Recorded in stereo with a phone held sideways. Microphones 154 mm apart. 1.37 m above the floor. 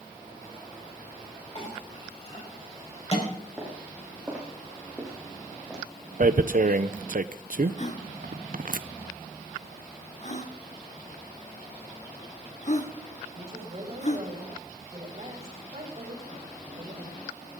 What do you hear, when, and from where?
1.6 s a clink: 40° left (ahead or behind), 5 m
3.6 s footsteps: 10° right (ahead or behind), 6.5 m; by 5.8 s 5° left (ahead or behind), 5 m
6.2 s tearing paper: 65° right (ahead or behind), 0.6 m
7.8 s a gasp: 50° left (ahead or behind), 1.3 m
13.3 s a woman speaking: 45° right (ahead or behind), 6.5 m